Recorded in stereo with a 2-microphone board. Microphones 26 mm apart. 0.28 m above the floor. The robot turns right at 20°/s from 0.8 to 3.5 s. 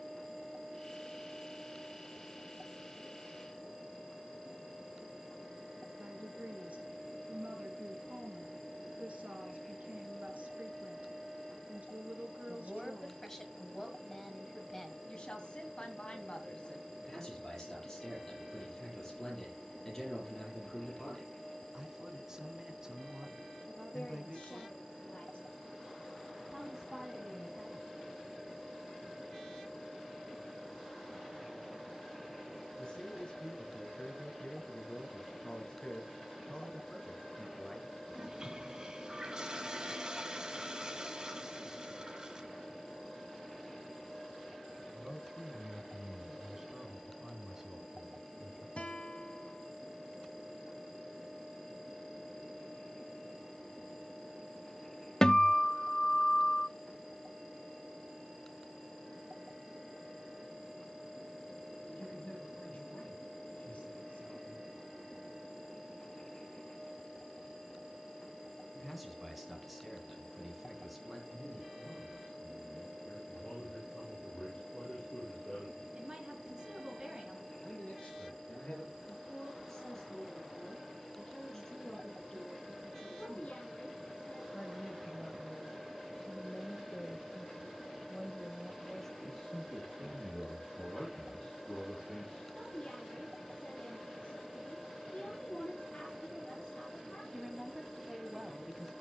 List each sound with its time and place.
6.0 s a woman speaking: 70° right (ahead or behind), 4 m
12.5 s a woman speaking: 15° left (ahead or behind), 1.7 m
15.1 s a woman speaking: 40° left (ahead or behind), 3 m
17.0 s a man speaking: 20° left (ahead or behind), 7.5 m
21.7 s a man speaking: 25° right (ahead or behind), 1.9 m
23.7 s a woman speaking: 45° left (ahead or behind), 7 m
26.5 s a woman speaking: centre (ahead or behind), 2.5 m
32.8 s a man speaking: 30° left (ahead or behind), 4 m
38.1 s a toilet flushing: 30° right (ahead or behind), 1.9 m
44.9 s a man speaking: 20° right (ahead or behind), 5 m
48.8 s a guitar: 55° left (ahead or behind), 2.0 m
55.2 s a guitar: 30° left (ahead or behind), 0.5 m
61.9 s a man speaking: 55° left (ahead or behind), 8.5 m
68.8 s a man speaking: centre (ahead or behind), 3 m
71.3 s a man speaking: 60° left (ahead or behind), 5.5 m
73.3 s a man speaking: 30° left (ahead or behind), 8 m
75.9 s a woman speaking: 30° right (ahead or behind), 4.5 m
77.6 s a man speaking: 45° left (ahead or behind), 7.5 m
79.1 s a woman speaking: 15° left (ahead or behind), 8.5 m
83.2 s a woman speaking: 60° left (ahead or behind), 8 m
84.5 s a woman speaking: 15° left (ahead or behind), 1.2 m
89.2 s a man speaking: 5° left (ahead or behind), 5 m
92.5 s a woman speaking: 50° left (ahead or behind), 6.5 m
97.3 s a woman speaking: 5° right (ahead or behind), 2 m